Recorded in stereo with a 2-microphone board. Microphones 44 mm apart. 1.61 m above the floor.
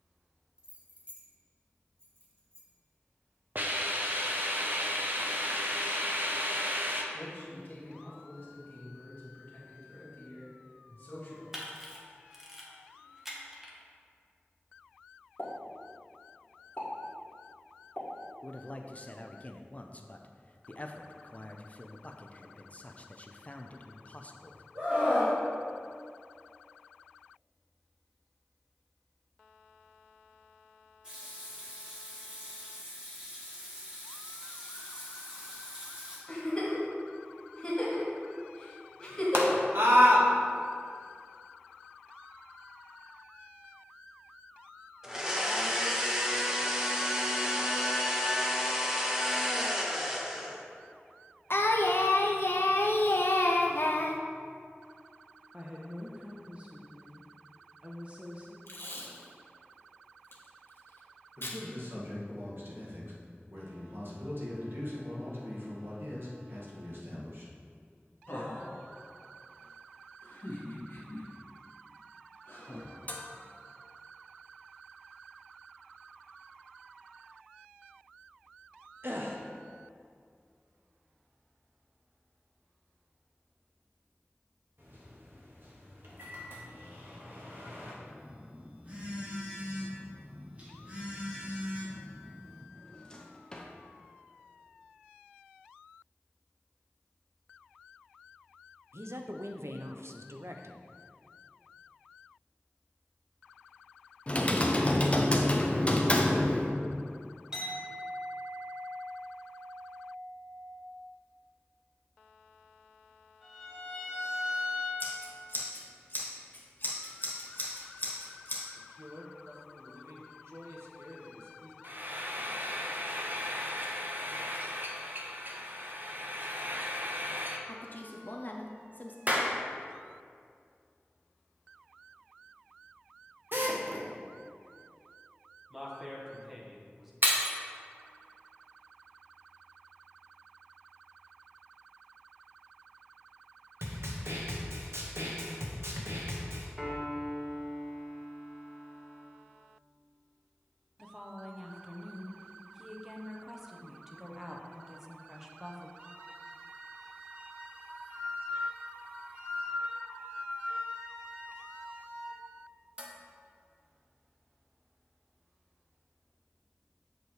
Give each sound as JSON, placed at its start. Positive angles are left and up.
{"t": 0.6, "sound": "keys jangling", "side_deg": -20, "distance_m": 0.8}
{"t": 3.5, "sound": "a hiss", "side_deg": -45, "distance_m": 0.7}
{"t": 7.1, "sound": "a man speaking", "side_deg": 40, "distance_m": 1.8}
{"t": 11.5, "sound": "a camera shutter", "side_deg": -10, "distance_m": 1.2}
{"t": 15.4, "sound": "a pop", "side_deg": 40, "distance_m": 1.9}
{"t": 18.4, "sound": "a man speaking", "side_deg": 30, "distance_m": 0.5}
{"t": 24.8, "sound": "a scream", "side_deg": -55, "distance_m": 2.0}
{"t": 31.0, "sound": "a running tap", "side_deg": -25, "distance_m": 2.5}
{"t": 36.3, "sound": "a giggle", "side_deg": 20, "distance_m": 1.8}
{"t": 39.3, "sound": "a scream", "side_deg": -60, "distance_m": 1.4}
{"t": 45.0, "sound": "a blender", "side_deg": -15, "distance_m": 0.7}
{"t": 51.5, "sound": "singing", "side_deg": 60, "distance_m": 0.6}
{"t": 55.5, "sound": "a woman speaking", "side_deg": -30, "distance_m": 0.7}
{"t": 58.7, "sound": "tape being pulled", "side_deg": 60, "distance_m": 1.0}
{"t": 61.4, "sound": "a man speaking", "side_deg": -60, "distance_m": 1.7}
{"t": 68.3, "sound": "laughter", "side_deg": 60, "distance_m": 1.9}
{"t": 73.1, "sound": "dishes clattering", "side_deg": 40, "distance_m": 0.7}
{"t": 79.0, "sound": "a gasp", "side_deg": -55, "distance_m": 0.8}
{"t": 84.8, "sound": "a microwave", "side_deg": -60, "distance_m": 1.5}
{"t": 88.0, "sound": "a phone buzzing", "side_deg": -30, "distance_m": 1.4}
{"t": 92.8, "sound": "a drawer", "side_deg": 15, "distance_m": 0.7}
{"t": 98.9, "sound": "a man speaking", "side_deg": -85, "distance_m": 0.6}
{"t": 104.3, "sound": "typing on a keyboard", "side_deg": 30, "distance_m": 0.6}
{"t": 107.5, "sound": "a clink", "side_deg": -15, "distance_m": 2.5}
{"t": 113.4, "sound": "a violin", "side_deg": -10, "distance_m": 3.0}
{"t": 115.0, "sound": "scissors", "side_deg": 50, "distance_m": 1.4}
{"t": 118.8, "sound": "a man speaking", "side_deg": -75, "distance_m": 1.2}
{"t": 121.8, "sound": "frying", "side_deg": -50, "distance_m": 0.6}
{"t": 127.7, "sound": "a woman speaking", "side_deg": 45, "distance_m": 0.6}
{"t": 129.3, "sound": "a clap", "side_deg": -35, "distance_m": 0.8}
{"t": 133.5, "sound": "a drill", "side_deg": -50, "distance_m": 0.9}
{"t": 135.7, "sound": "a man speaking", "side_deg": -10, "distance_m": 1.4}
{"t": 137.2, "sound": "breaking glass", "side_deg": -50, "distance_m": 1.2}
{"t": 143.8, "sound": "a snare drum", "side_deg": -75, "distance_m": 0.9}
{"t": 146.8, "sound": "a piano", "side_deg": -10, "distance_m": 1.3}
{"t": 151.0, "sound": "a woman speaking", "side_deg": -10, "distance_m": 0.8}
{"t": 156.0, "sound": "a flute", "side_deg": -35, "distance_m": 1.1}
{"t": 163.0, "sound": "dishes clattering", "side_deg": -25, "distance_m": 0.9}